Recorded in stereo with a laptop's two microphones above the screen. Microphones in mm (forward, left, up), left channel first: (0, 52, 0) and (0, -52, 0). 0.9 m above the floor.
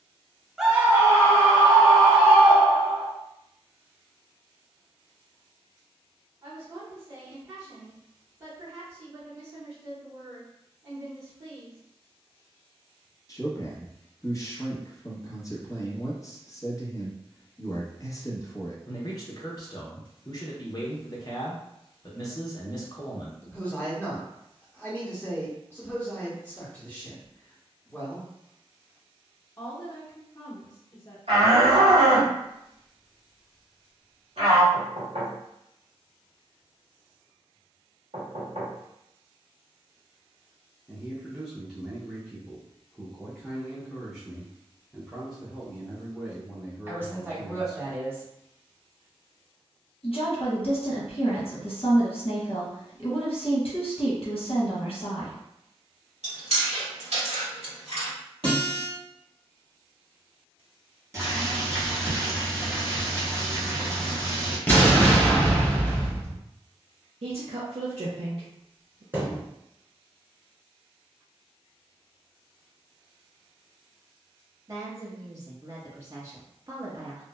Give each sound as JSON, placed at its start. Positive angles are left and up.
{"t": 0.6, "sound": "a scream", "side_deg": -5, "distance_m": 0.7}
{"t": 6.4, "sound": "a woman speaking", "side_deg": -30, "distance_m": 1.1}
{"t": 13.3, "sound": "a man speaking", "side_deg": 30, "distance_m": 0.9}
{"t": 18.9, "sound": "a man speaking", "side_deg": 35, "distance_m": 0.5}
{"t": 23.4, "sound": "a man speaking", "side_deg": 15, "distance_m": 1.2}
{"t": 29.6, "sound": "a woman speaking", "side_deg": 30, "distance_m": 0.7}
{"t": 31.3, "sound": "a shout", "side_deg": -70, "distance_m": 1.7}
{"t": 34.7, "sound": "knocking", "side_deg": -75, "distance_m": 1.5}
{"t": 40.9, "sound": "a man speaking", "side_deg": -5, "distance_m": 0.5}
{"t": 46.9, "sound": "a woman speaking", "side_deg": -20, "distance_m": 1.3}
{"t": 50.0, "sound": "a woman speaking", "side_deg": 60, "distance_m": 0.9}
{"t": 56.2, "sound": "chewing", "side_deg": -90, "distance_m": 1.4}
{"t": 58.4, "sound": "a guitar", "side_deg": -65, "distance_m": 1.3}
{"t": 61.1, "sound": "boiling", "side_deg": -30, "distance_m": 1.0}
{"t": 64.7, "sound": "an explosion", "side_deg": 15, "distance_m": 0.6}
{"t": 67.2, "sound": "a woman speaking", "side_deg": -65, "distance_m": 0.5}
{"t": 69.1, "sound": "a thud", "side_deg": -15, "distance_m": 1.2}
{"t": 74.7, "sound": "a woman speaking", "side_deg": -30, "distance_m": 0.8}